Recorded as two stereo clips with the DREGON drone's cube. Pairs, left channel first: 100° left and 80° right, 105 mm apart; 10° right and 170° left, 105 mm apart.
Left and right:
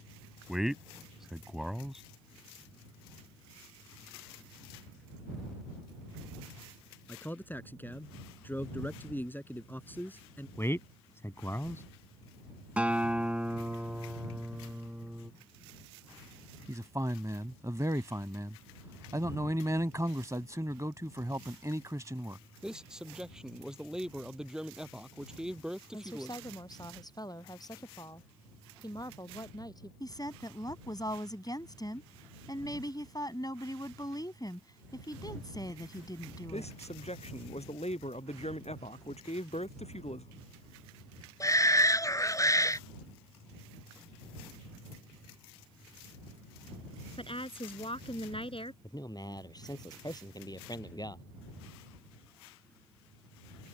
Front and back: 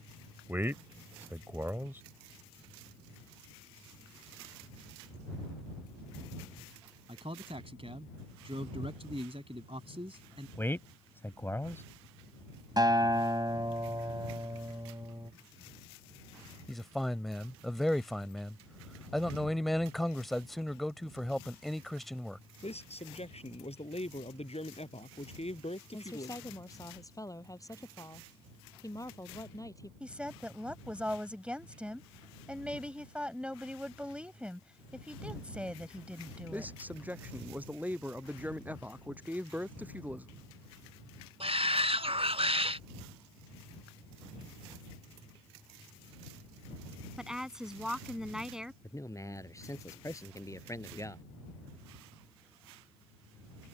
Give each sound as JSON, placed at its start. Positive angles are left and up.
{"t": 0.5, "sound": "a man speaking", "azimuth_deg": -160}
{"t": 7.1, "sound": "a man speaking", "azimuth_deg": 170}
{"t": 10.6, "sound": "a man speaking", "azimuth_deg": 50}
{"t": 12.8, "sound": "a guitar", "azimuth_deg": -155}
{"t": 16.7, "sound": "a man speaking", "azimuth_deg": -95}
{"t": 22.6, "sound": "a man speaking", "azimuth_deg": 5}
{"t": 25.9, "sound": "a woman speaking", "azimuth_deg": 50}
{"t": 30.0, "sound": "a woman speaking", "azimuth_deg": 95}
{"t": 36.5, "sound": "a man speaking", "azimuth_deg": 95}
{"t": 41.4, "sound": "a shout", "azimuth_deg": 155}
{"t": 47.2, "sound": "a woman speaking", "azimuth_deg": 85}
{"t": 48.8, "sound": "a man speaking", "azimuth_deg": 50}